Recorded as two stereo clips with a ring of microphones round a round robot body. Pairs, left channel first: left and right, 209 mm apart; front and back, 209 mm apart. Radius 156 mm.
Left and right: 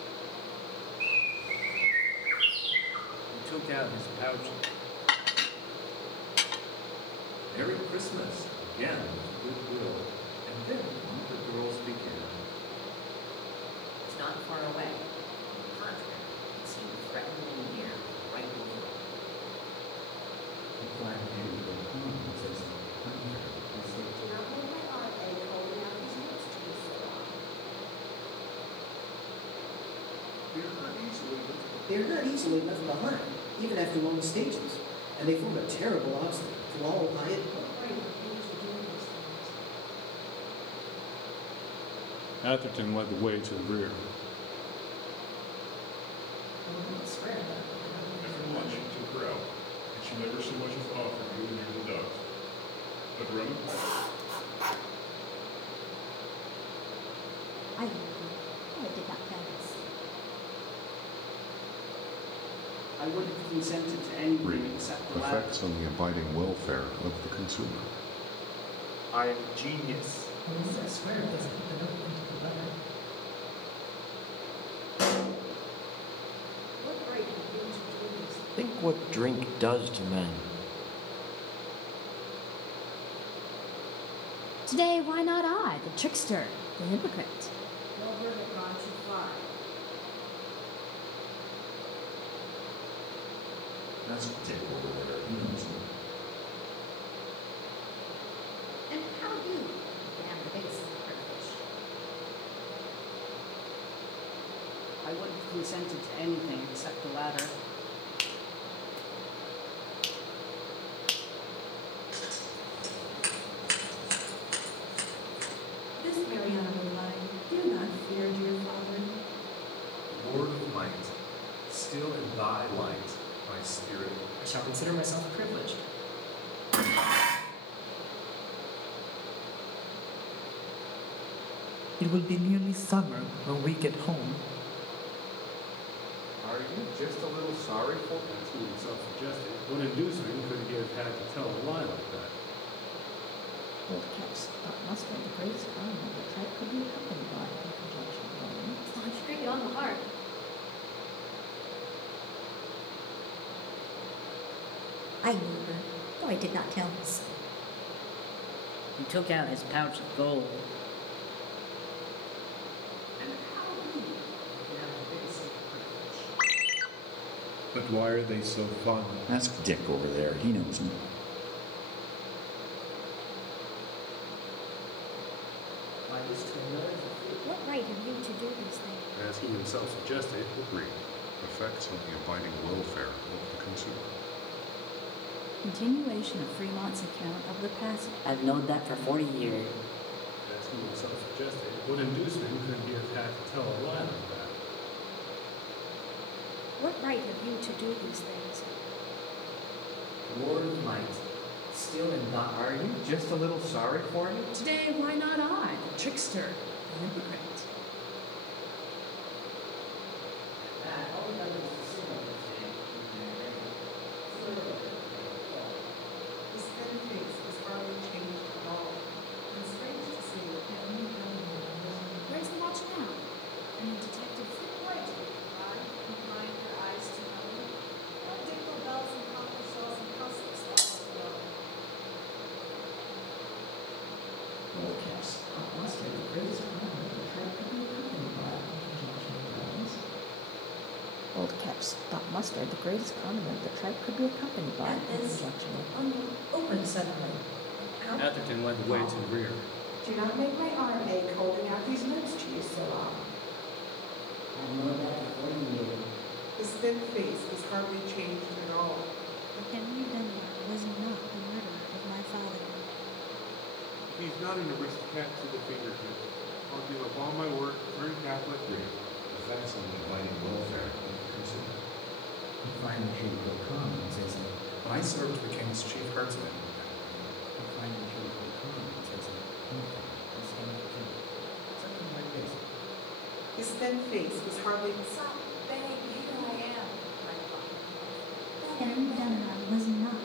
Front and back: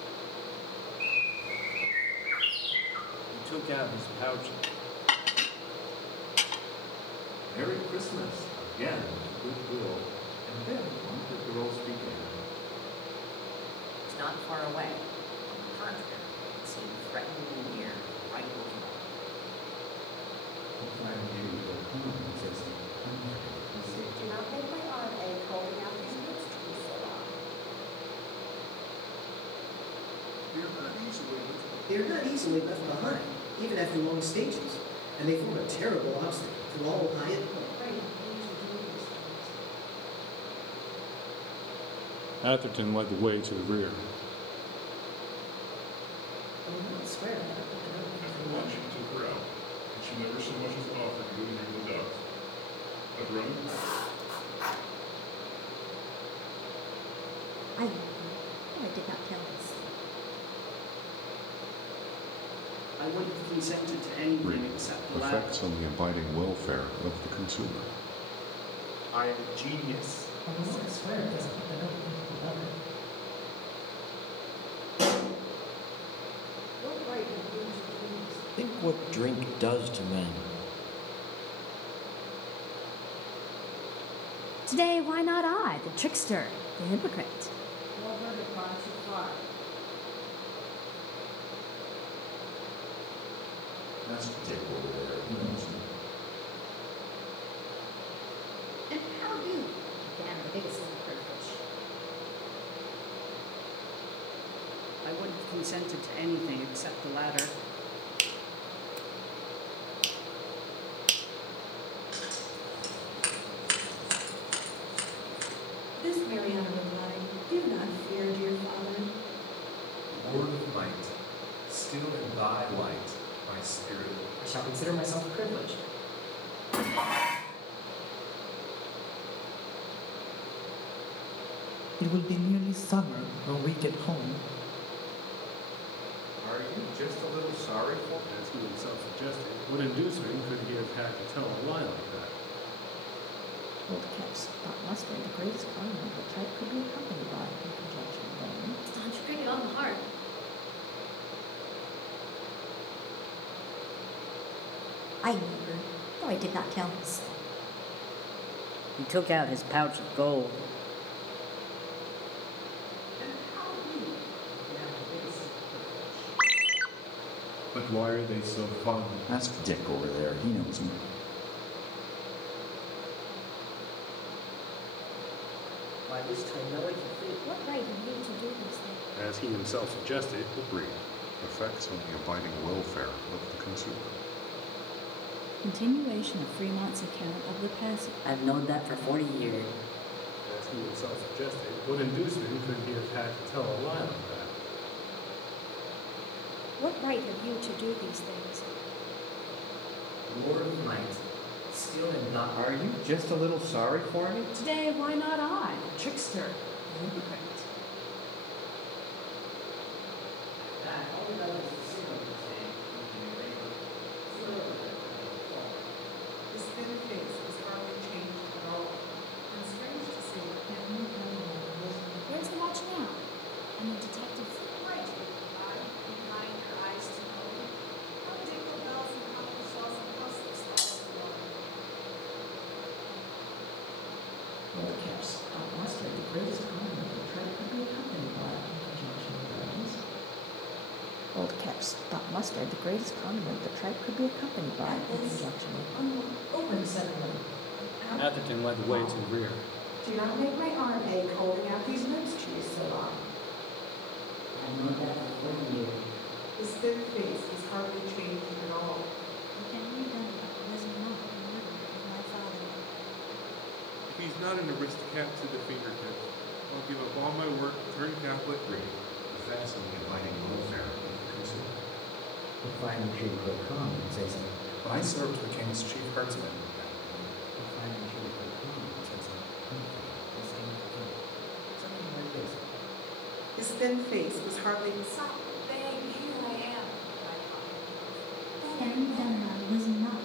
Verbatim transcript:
He took out his pouch. Merry Christmas again, goodwill. And then one of the girls began. It's not far away. On the contrary, it seemed threateningly near, right over. The flag knew that home was as a country. He said, do not make my arm ache holding out these notes to you so long. They're not easily They're not easily left behind, even after long stages, and they form a terrible obstacle to all high and Atherton led the way to the rear. From watching took her out, and she never so much as offered you to hear the ducks. But running? I love you. I did not plan this. I would have consented to anything except the effects on the abiding welfare of the consumer. I am a genius. I swear it doesn't put the note into the letter. Think what drink does to men. Today, why not I, the trickster, the hypocrite? That's a take over there, he knows me. And how do you can have the biggest fish? I wouldn't have consented to anything except the latter. This Mariana replied, do not fear, dear father. Word of might, still in thy light, my spirit. I shall consider myself privileged. It will be nearly summer when we get home. Are you just a little sorry for me? That's really self-suggesting. What inducement could he have had to tell a lie like that? Old Caps thought mustard the greatest carnival the type could be accompanied by in conjunction with home. Don't you bring it on the heart? I knew her, though I did not tell him so. He took out his pouch of gold. But why are they so fun? Ask Dick over there. He knows me. Why was to another? What right have you to do these things? As he himself suggested, agreed. Effects on the abiding welfare of the consumer. Continuation of Fremont's account of the passage. I've known that for forty years. As he himself suggested, what inducement could he have had to tell a lie like that? What right have you to do these things? Lord of might, still in not. Are you just a little sorry for me? Today, why not I, the trickster, the hypocrite? His thin face was hardly changed at all, and strange to see that he had no memory of the listener. Where's the watch now? I mean, detective. Right. Behind her eyes to know. What dingle bells and conker shells and puzzle stars for? Old Caps thought mustard the greatest carnival the tribe could be accompanied by in conjunction with bells. Old Caps thought mustard the greatest condiment the tribe could be accompanied by in conjunction with open suddenly. Atherton led the way to the rear. Do not make my arm ache holding out these lips to you so long. I know that for you. His thin face was hardly changed at all. Henry Dunbar was not the murderer of my father. He's not an aristocrat to the fingertips. I'll give up all my work, turn Catholic. Effects on the abiding welfare of the consumer. We find the Jude Bocon and says, when I served the king's chief herdsman, we find the Jude Bocon and says, something like this. His thin face was hardly soft. Babe, here I am. Henry Dunbar was not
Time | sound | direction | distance
1.0 | a bird | 120° right | 3 m
3.3 | a man speaking | 60° left | 1.6 m
4.6 | dishes clattering | 55° left | 0.8 m
7.5 | a man speaking | 85° right | 3 m
14.0 | a man speaking | 100° left | 5.5 m
20.8 | a man speaking | 150° left | 2.5 m
24.2 | a woman speaking | 100° left | 4.5 m
30.5 | a man speaking | 175° left | 1.7 m
31.9 | a man speaking | 145° right | 3 m
37.5 | a woman speaking | 170° right | 5.5 m
42.4 | a man speaking | 130° left | 0.6 m
46.6 | a woman speaking | 135° left | 2.5 m
48.2 | a man speaking | 150° left | 5 m
53.7 | writing | 30° right | 1.5 m
57.8 | a woman speaking | 175° left | 0.7 m
63.0 | a man speaking | 170° right | 2 m
64.4 | a man speaking | 140° right | 0.8 m
69.1 | a man speaking | 20° left | 1.9 m
70.5 | a woman speaking | 110° right | 4 m
75.0 | a pop | 120° left | 3 m
76.8 | a woman speaking | 85° right | 2.5 m
78.6 | a man speaking | 10° right | 1.0 m
84.7 | a woman speaking | 60° left | 0.5 m
88.0 | a woman speaking | 95° right | 1.6 m
94.0 | a man speaking | 115° right | 3.5 m
98.9 | a woman speaking | 135° left | 1.4 m
105.0 | a man speaking | 165° left | 1.0 m
107.4 | a finger snap | 170° left | 0.6 m
112.1 | scissors | 145° right | 1.7 m
116.0 | a woman speaking | 130° left | 4 m
120.1 | a man speaking | 150° left | 3.5 m
124.4 | a man speaking | 95° right | 3 m
126.7 | dishes clattering | 85° right | 0.6 m
132.0 | a man speaking | 30° right | 1.1 m
136.4 | a man speaking | 155° right | 2 m
138.3 | a man speaking | straight behind | 1.2 m
143.9 | a woman speaking | 135° left | 1.1 m
148.9 | a woman speaking | 170° left | 1.9 m
155.2 | a woman speaking | 90° right | 1.1 m
159.0 | a man speaking | 105° left | 0.9 m
163.2 | a woman speaking | 105° right | 3 m
166.4 | a ringtone | 100° left | 0.5 m
167.7 | a man speaking | 75° right | 1.3 m
169.3 | a man speaking | 60° right | 0.8 m
176.1 | a man speaking | 90° left | 3 m
177.4 | a woman speaking | 60° right | 1.0 m
179.2 | a man speaking | 85° left | 1.5 m
180.7 | a man speaking | 75° left | 1.3 m
185.6 | a woman speaking | straight behind | 0.7 m
188.2 | a man speaking | 35° left | 1.7 m
190.4 | a man speaking | 75° left | 4 m
196.8 | a woman speaking | 60° left | 1.3 m
200.3 | a man speaking | 165° right | 5 m
202.5 | a man speaking | 135° left | 1.2 m
204.5 | a woman speaking | 80° right | 1.3 m
210.6 | a man speaking | 165° right | 4.5 m
216.5 | a woman speaking | 135° left | 6.5 m
220.7 | a woman speaking | 120° left | 2.5 m
222.3 | a woman speaking | 120° left | 1.9 m
224.8 | a woman speaking | 150° right | 3.5 m
230.8 | breaking glass | 50° right | 1.7 m
234.7 | a woman speaking | 120° left | 7.5 m
241.3 | a woman speaking | 135° right | 0.6 m
244.8 | a woman speaking | 60° right | 2.5 m
248.2 | a man speaking | 65° left | 1.5 m
250.0 | a woman speaking | 140° right | 4 m
254.6 | a man speaking | 165° right | 5.5 m
256.6 | a woman speaking | 55° right | 2.5 m
259.7 | a woman speaking | 45° right | 0.9 m
264.1 | a man speaking | 165° left | 1.3 m
268.7 | a man speaking | 160° right | 6.5 m
272.6 | a man speaking | 95° left | 2.5 m
274.8 | a man speaking | 70° left | 3 m
277.6 | a man speaking | 50° left | 4 m
283.6 | a woman speaking | 150° left | 1.8 m
285.0 | a woman speaking | 145° right | 2 m
288.8 | a woman speaking | 130° right | 1.8 m